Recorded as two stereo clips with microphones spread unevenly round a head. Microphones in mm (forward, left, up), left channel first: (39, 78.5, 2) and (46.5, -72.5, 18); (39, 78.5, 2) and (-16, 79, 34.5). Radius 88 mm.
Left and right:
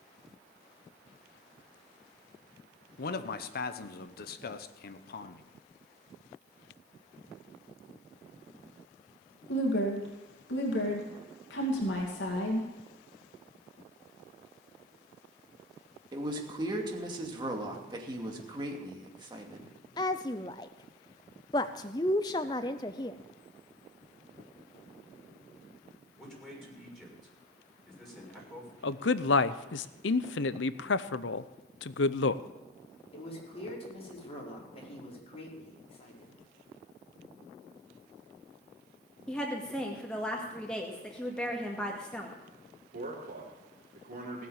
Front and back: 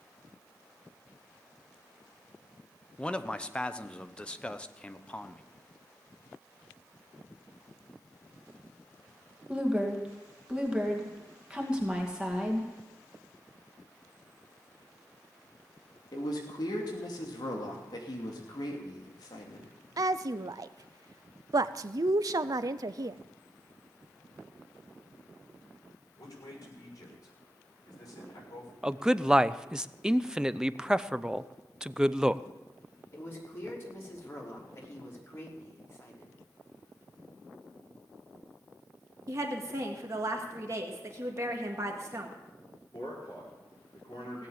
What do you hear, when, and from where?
3.0 s a man speaking: 70° left, 1.1 m
9.5 s a woman speaking: 105° left, 2.5 m
16.1 s a man speaking: 25° right, 2.5 m
20.0 s a woman speaking: 160° left, 0.6 m
26.2 s a man speaking: 5° left, 6.5 m
28.8 s a man speaking: 110° left, 0.6 m
33.1 s a man speaking: 40° left, 5.5 m
39.3 s a woman speaking: straight behind, 1.9 m
42.8 s a man speaking: 65° right, 3.5 m